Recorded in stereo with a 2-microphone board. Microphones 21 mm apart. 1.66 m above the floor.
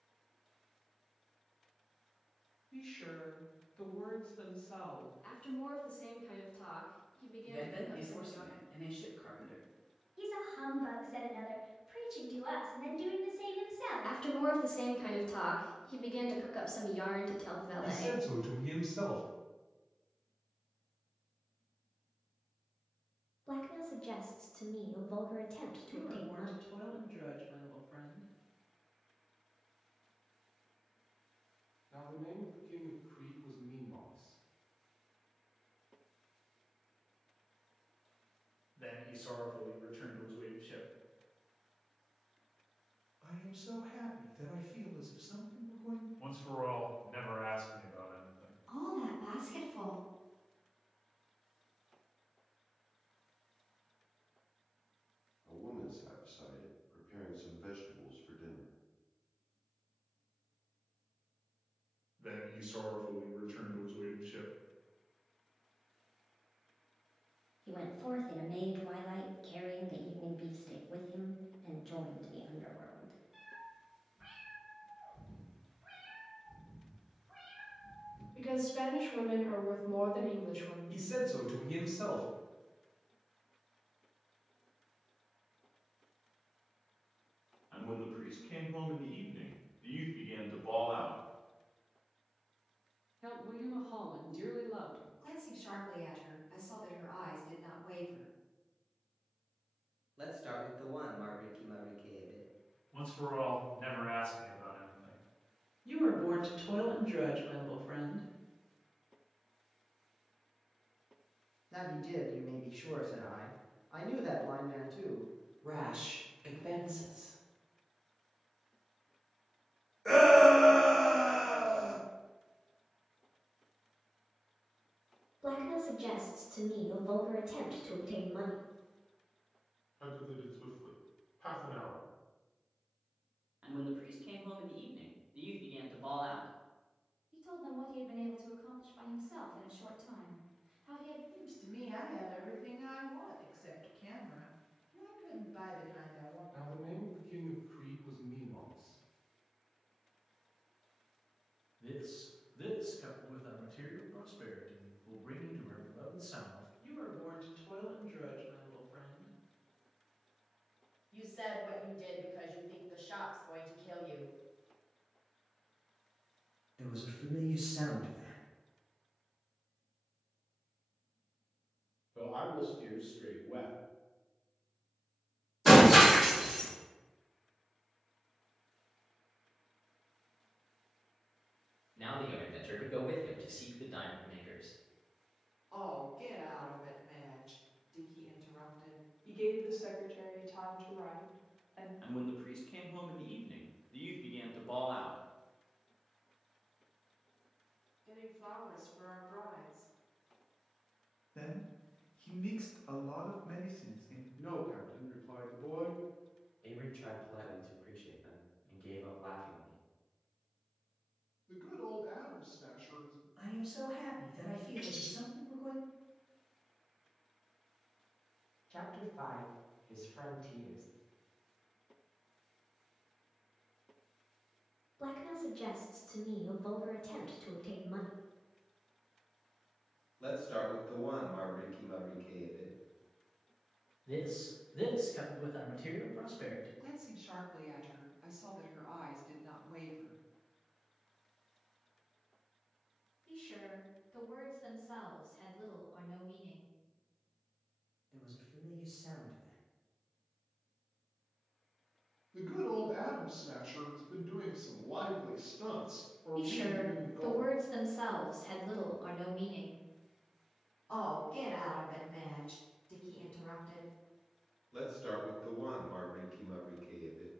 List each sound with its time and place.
2.7 s a woman speaking: 25° left (ahead or behind), 1.0 m; by 5.1 s 60° left (ahead or behind), 0.8 m
5.2 s a woman speaking: 70° left (ahead or behind), 0.5 m
7.5 s a man speaking: 80° left, 1.1 m
10.2 s a woman speaking: 15° right (ahead or behind), 0.9 m
14.0 s a woman speaking: 45° left (ahead or behind), 0.5 m
17.8 s a man speaking: 10° right (ahead or behind), 1.2 m
23.5 s a woman speaking: 30° left (ahead or behind), 0.6 m
25.9 s a woman speaking: 35° left (ahead or behind), 1.2 m
31.9 s a man speaking: 75° left (ahead or behind), 1.1 m
38.8 s a man speaking: 65° left (ahead or behind), 1.2 m
43.2 s a man speaking: 20° right (ahead or behind), 0.6 m
46.2 s a man speaking: 75° left (ahead or behind), 0.7 m
48.7 s a woman speaking: 45° right (ahead or behind), 1.0 m
55.4 s a man speaking: 60° left (ahead or behind), 1.1 m
62.2 s a man speaking: 50° right (ahead or behind), 0.7 m
67.7 s a woman speaking: 15° left (ahead or behind), 0.8 m
73.3 s a cat meowing: 15° right (ahead or behind), 1.3 m
78.3 s a woman speaking: 35° left (ahead or behind), 1.0 m
80.9 s a man speaking: 5° left (ahead or behind), 1.1 m
87.7 s a man speaking: 75° left (ahead or behind), 1.3 m
93.2 s a woman speaking: 40° right (ahead or behind), 0.9 m
95.2 s a woman speaking: 55° left (ahead or behind), 1.3 m
100.2 s a man speaking: 45° right (ahead or behind), 0.6 m
102.9 s a man speaking: 75° left (ahead or behind), 1.3 m
105.8 s a woman speaking: 15° right (ahead or behind), 1.3 m
111.7 s a man speaking: centre (ahead or behind), 0.6 m
115.6 s a woman speaking: 60° right (ahead or behind), 1.0 m
120.0 s a shout: 15° left (ahead or behind), 0.7 m
125.4 s a woman speaking: 35° right (ahead or behind), 0.8 m
130.0 s a man speaking: 50° left (ahead or behind), 1.0 m
133.6 s a man speaking: 70° right (ahead or behind), 0.7 m
137.3 s a woman speaking: 50° right (ahead or behind), 0.9 m
141.3 s a woman speaking: 15° right (ahead or behind), 1.4 m
146.5 s a man speaking: centre (ahead or behind), 1.0 m
151.8 s a man speaking: 20° left (ahead or behind), 0.7 m
156.8 s a woman speaking: 60° left (ahead or behind), 1.1 m
161.1 s a woman speaking: 50° left (ahead or behind), 1.1 m
166.8 s a man speaking: 30° right (ahead or behind), 0.6 m
172.2 s a man speaking: 45° left (ahead or behind), 1.0 m
175.7 s breaking glass: 5° left (ahead or behind), 1.4 m
182.0 s a man speaking: 80° left, 1.2 m
185.7 s a woman speaking: 15° right (ahead or behind), 1.0 m
189.2 s a woman speaking: 40° left (ahead or behind), 1.0 m
192.0 s a man speaking: 40° left (ahead or behind), 0.5 m
198.1 s a woman speaking: 15° right (ahead or behind), 1.3 m
201.3 s a man speaking: 60° left (ahead or behind), 0.6 m
204.4 s a man speaking: 55° left (ahead or behind), 0.5 m
206.6 s a man speaking: 70° left (ahead or behind), 1.3 m
211.5 s a woman speaking: 75° left (ahead or behind), 1.1 m
213.4 s a man speaking: 15° right (ahead or behind), 1.3 m
214.8 s a bird: 20° right (ahead or behind), 1.4 m
218.7 s a woman speaking: 50° left (ahead or behind), 1.1 m
225.0 s a woman speaking: 30° left (ahead or behind), 0.9 m
230.2 s a man speaking: 80° left, 1.2 m
234.1 s a man speaking: 35° left (ahead or behind), 0.9 m
236.8 s a woman speaking: 30° right (ahead or behind), 0.6 m
243.3 s a woman speaking: 55° left (ahead or behind), 1.4 m
248.1 s a man speaking: 10° left (ahead or behind), 0.9 m
252.3 s a woman speaking: 30° right (ahead or behind), 0.6 m
256.4 s a woman speaking: 10° left (ahead or behind), 0.7 m
260.9 s a woman speaking: 75° left (ahead or behind), 1.4 m
264.7 s a man speaking: 20° right (ahead or behind), 1.2 m